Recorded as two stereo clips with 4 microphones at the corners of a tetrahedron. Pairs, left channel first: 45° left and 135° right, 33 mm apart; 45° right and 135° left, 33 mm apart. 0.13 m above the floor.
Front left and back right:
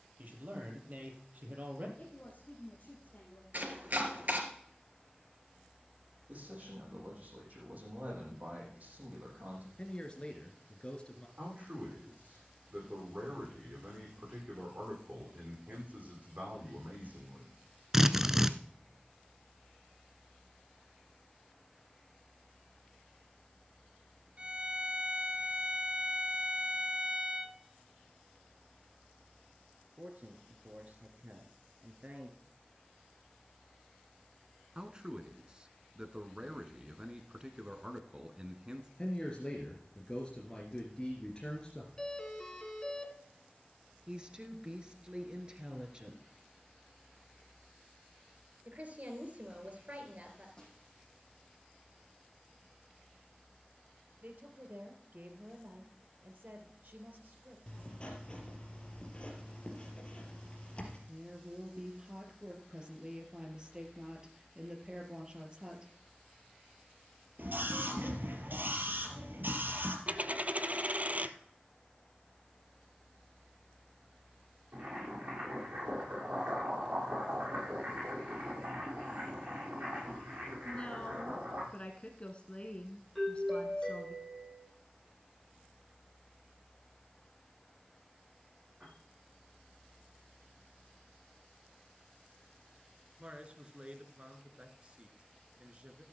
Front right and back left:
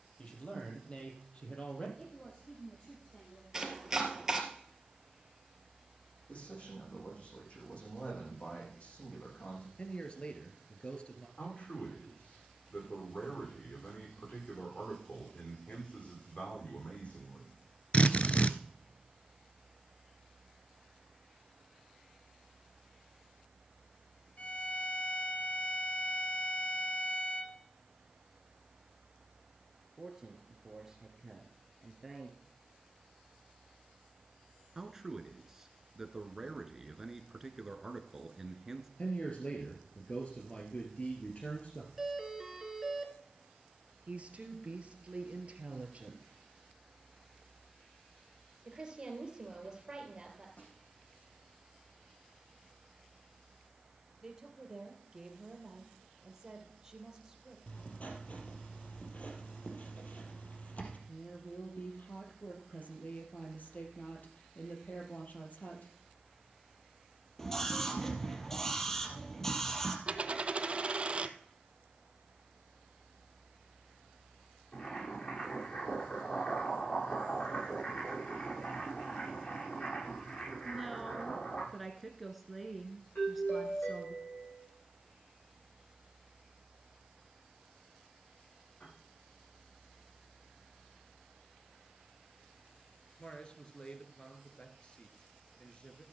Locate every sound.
0.2 s a man speaking: 95° right, 4 m
2.0 s a woman speaking: 5° left, 3.5 m
3.5 s chopping: 155° right, 2.5 m
6.3 s a man speaking: 90° right, 6.5 m
9.8 s a man speaking: 5° right, 2 m
11.4 s a man speaking: 90° right, 9 m
17.9 s a drill: 60° right, 0.6 m
24.4 s a violin: 80° right, 1.3 m
30.0 s a man speaking: 155° right, 1.9 m
34.8 s a man speaking: 165° right, 1.3 m
39.0 s a man speaking: 10° right, 2 m
42.0 s a doorbell: 65° left, 2.0 m
44.1 s a woman speaking: 170° left, 2 m
48.6 s a woman speaking: 170° right, 3 m
50.6 s a snare drum: 20° right, 5.5 m
54.2 s a woman speaking: 155° right, 3 m
57.7 s writing: 10° right, 3 m
61.1 s a woman speaking: 70° right, 3 m
67.4 s a scream: 125° right, 3 m
70.1 s a dropped coin: 175° right, 0.7 m
74.7 s boiling: 95° right, 6 m
80.7 s a woman speaking: 45° left, 1.2 m
83.2 s a doorbell: 40° right, 8 m
88.8 s a piano: 65° right, 9 m
93.2 s a man speaking: 90° right, 1.8 m